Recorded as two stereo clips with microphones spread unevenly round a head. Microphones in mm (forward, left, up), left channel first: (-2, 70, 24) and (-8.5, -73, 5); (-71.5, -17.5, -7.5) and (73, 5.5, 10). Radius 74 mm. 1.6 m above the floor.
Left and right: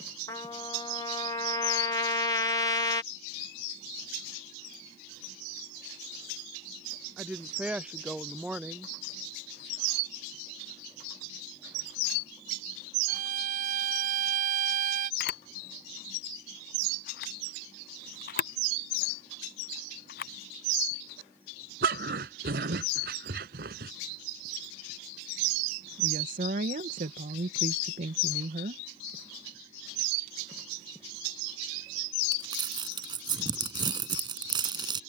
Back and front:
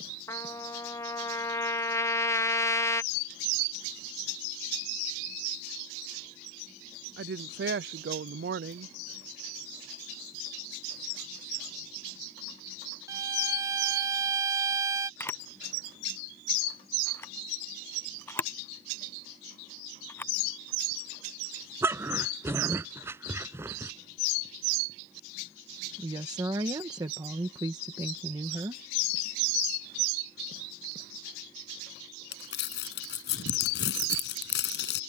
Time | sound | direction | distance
0.3 | a trumpet | 120° left | ?
7.2 | a woman speaking | 10° right | ?
13.1 | a violin | 55° right | ?
15.2 | a camera shutter | 110° left | ?
21.8 | a dog barking | 65° right | ?
26.0 | a woman speaking | 55° right | ?
32.3 | crumpling | 155° right | ?